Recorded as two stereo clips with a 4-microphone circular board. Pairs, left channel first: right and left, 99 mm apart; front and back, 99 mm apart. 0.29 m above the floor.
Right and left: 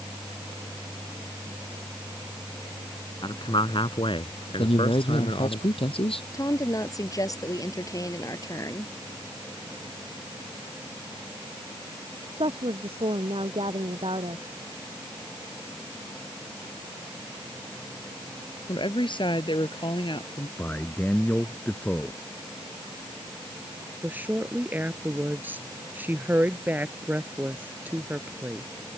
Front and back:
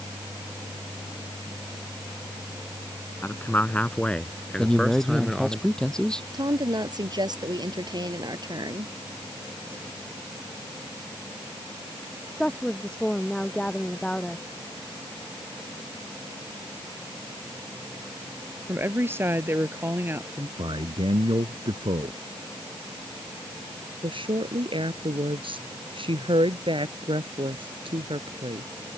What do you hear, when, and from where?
3.2 s a man speaking: 65° right; by 5.6 s 90° right
4.6 s a man speaking: 80° right
6.3 s a woman speaking: 140° right
12.3 s a woman speaking: 80° left
18.7 s a woman speaking: 115° right
20.6 s a man speaking: 160° right
24.0 s a woman speaking: 160° left